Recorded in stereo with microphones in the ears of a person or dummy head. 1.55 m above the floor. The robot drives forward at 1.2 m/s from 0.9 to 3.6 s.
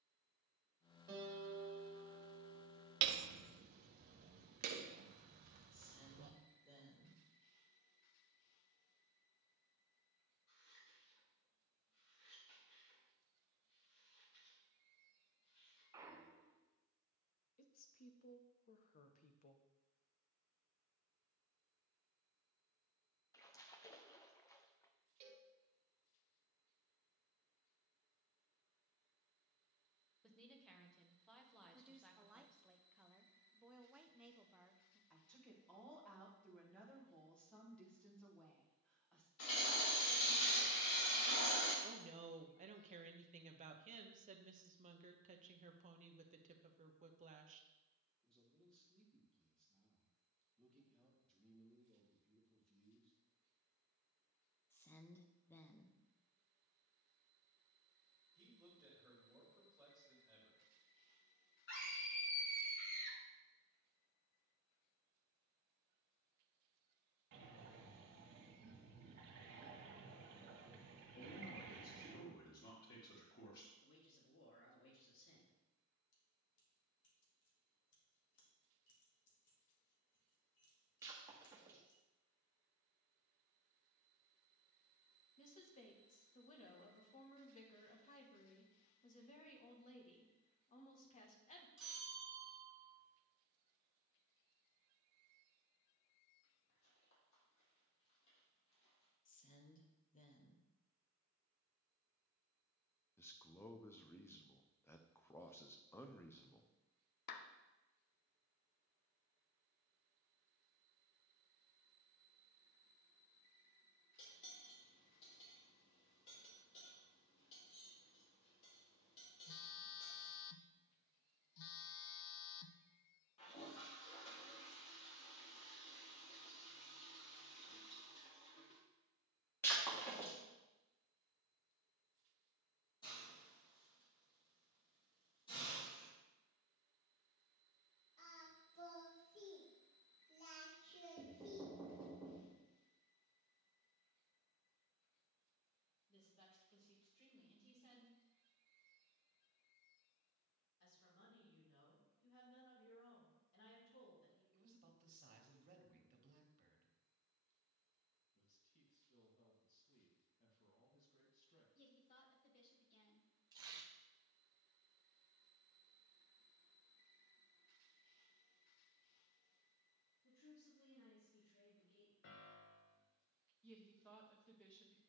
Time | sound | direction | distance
1.1 | a guitar | 20° right (ahead or behind) | 1.8 m
3.0 | hammering | 60° right (ahead or behind) | 0.6 m
5.7 | a woman speaking | 20° left (ahead or behind) | 3.5 m
10.5 | scissors | 80° left | 4.5 m
15.9 | a clunk | 15° right (ahead or behind) | 0.8 m
17.6 | a woman speaking | 45° left (ahead or behind) | 0.8 m
23.3 | a splash | 20° left (ahead or behind) | 0.6 m
25.2 | a cowbell | 45° right (ahead or behind) | 1.1 m
30.2 | a woman speaking | centre (ahead or behind) | 1.1 m
31.6 | a woman speaking | 5° right (ahead or behind) | 0.7 m
35.1 | a woman speaking | 5° left (ahead or behind) | 1.6 m
39.4 | hammering | 75° left (ahead or behind) | 4.5 m
41.8 | a woman speaking | 40° right (ahead or behind) | 0.8 m
48.2 | a man speaking | 5° left (ahead or behind) | 2 m
54.7 | a woman speaking | 10° left (ahead or behind) | 0.7 m
58.4 | a man speaking | centre (ahead or behind) | 4 m
61.7 | a scream | 65° left (ahead or behind) | 2 m
67.3 | breathing | 65° right (ahead or behind) | 1.6 m
71.1 | a man speaking | 55° left (ahead or behind) | 1.7 m
73.8 | a man speaking | 70° left (ahead or behind) | 2.5 m
76.1 | keys jangling | 70° left (ahead or behind) | 1.7 m
81.0 | breaking glass | 15° right (ahead or behind) | 1.7 m
85.4 | a woman speaking | 40° left (ahead or behind) | 1.2 m
91.8 | a bell | 5° right (ahead or behind) | 2.5 m
96.4 | footsteps | 65° left (ahead or behind) | 4 m
99.2 | a woman speaking | 40° left (ahead or behind) | 0.9 m
103.2 | a man speaking | 15° left (ahead or behind) | 0.5 m
107.3 | a clap | 55° left (ahead or behind) | 0.5 m
114.2 | cutlery clinking | 65° left (ahead or behind) | 3 m
119.5 | a phone buzzing | 75° left (ahead or behind) | 0.5 m
123.4 | a toilet flushing | 35° left (ahead or behind) | 1.3 m
129.6 | breaking glass | 10° left (ahead or behind) | 1.9 m
133.0 | a hiss | 25° left (ahead or behind) | 2 m
138.2 | singing | 30° left (ahead or behind) | 2.5 m
141.2 | knocking | centre (ahead or behind) | 1.5 m
146.1 | a woman speaking | 35° left (ahead or behind) | 4 m
150.8 | a woman speaking | 85° left | 4.5 m
154.5 | a man speaking | 50° right (ahead or behind) | 1.6 m
158.3 | a man speaking | 45° left (ahead or behind) | 2 m
161.8 | a woman speaking | 45° left (ahead or behind) | 2 m
163.5 | tearing paper | 25° right (ahead or behind) | 0.7 m
170.2 | a woman speaking | 75° left (ahead or behind) | 2.5 m
172.2 | a piano | 65° left (ahead or behind) | 1.0 m
173.6 | a woman speaking | 5° left (ahead or behind) | 1.7 m